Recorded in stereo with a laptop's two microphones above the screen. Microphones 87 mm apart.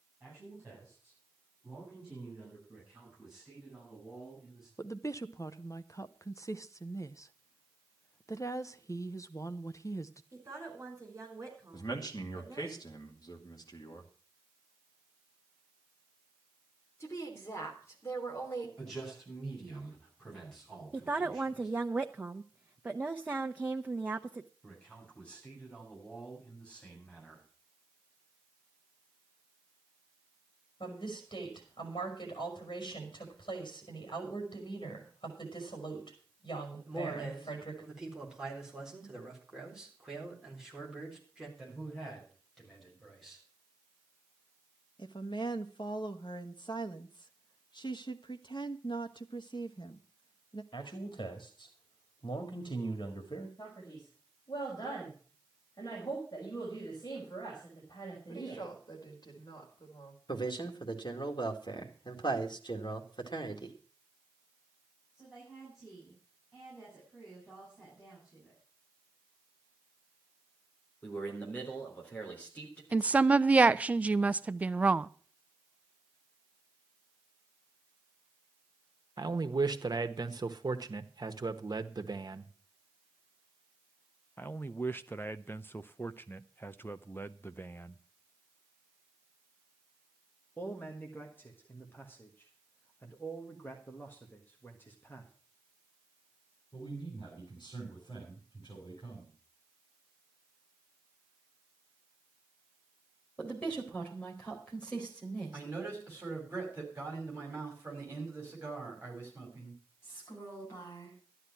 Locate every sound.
0.2 s a man speaking: 30° right (ahead or behind), 8.5 m; by 2.6 s 10° right (ahead or behind), 8.5 m
2.7 s a man speaking: 5° right (ahead or behind), 7.5 m
4.8 s a woman speaking: 40° left (ahead or behind), 0.8 m
10.3 s a woman speaking: 40° right (ahead or behind), 5 m
11.7 s a man speaking: 50° left (ahead or behind), 2.5 m
17.0 s a woman speaking: 35° left (ahead or behind), 3 m
18.8 s a man speaking: 5° left (ahead or behind), 9.5 m
20.9 s a woman speaking: 20° right (ahead or behind), 0.8 m
24.6 s a man speaking: 15° left (ahead or behind), 6.5 m
30.8 s a woman speaking: 70° left (ahead or behind), 5 m
36.9 s a man speaking: 5° right (ahead or behind), 4 m
41.6 s a man speaking: centre (ahead or behind), 6 m
45.0 s a woman speaking: 70° left (ahead or behind), 1.1 m
50.7 s a man speaking: 75° left (ahead or behind), 1.8 m
53.6 s a man speaking: 50° left (ahead or behind), 5.5 m
58.3 s a woman speaking: 55° left (ahead or behind), 5 m
60.3 s a man speaking: 70° left (ahead or behind), 2 m
65.1 s a woman speaking: centre (ahead or behind), 7.5 m
71.0 s a man speaking: 20° left (ahead or behind), 3.5 m
72.9 s a woman speaking: 15° right (ahead or behind), 0.6 m
79.2 s a man speaking: 55° right (ahead or behind), 1.3 m
84.4 s a man speaking: 25° left (ahead or behind), 0.6 m
90.6 s a man speaking: 25° left (ahead or behind), 1.5 m
96.7 s a man speaking: 60° left (ahead or behind), 7 m
103.4 s a woman speaking: 15° left (ahead or behind), 4 m
105.5 s a man speaking: 30° right (ahead or behind), 5.5 m
110.0 s a woman speaking: 30° left (ahead or behind), 8 m